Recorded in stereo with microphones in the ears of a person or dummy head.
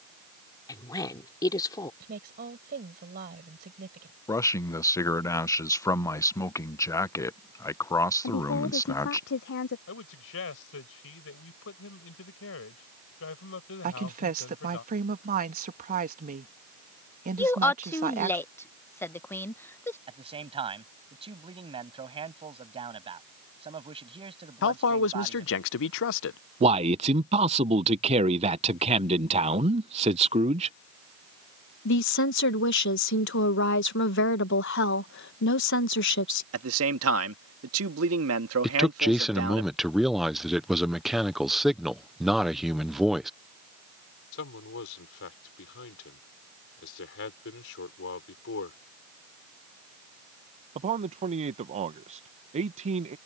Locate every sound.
0.7 s a woman speaking: 20° left (ahead or behind)
2.0 s a woman speaking: 50° right (ahead or behind)
4.3 s a man speaking: 20° left (ahead or behind)
8.2 s a woman speaking: 65° left (ahead or behind)
9.9 s a man speaking: 80° left
13.8 s a woman speaking: 45° right (ahead or behind)
17.4 s a woman speaking: 15° left (ahead or behind)
20.1 s a man speaking: 30° right (ahead or behind)
24.6 s a man speaking: 70° left (ahead or behind)
26.6 s a man speaking: 35° right (ahead or behind)
31.9 s a woman speaking: 65° left (ahead or behind)
36.5 s a man speaking: 80° right
38.6 s a man speaking: centre (ahead or behind)
44.3 s a man speaking: 75° left (ahead or behind)
50.8 s a man speaking: 40° right (ahead or behind)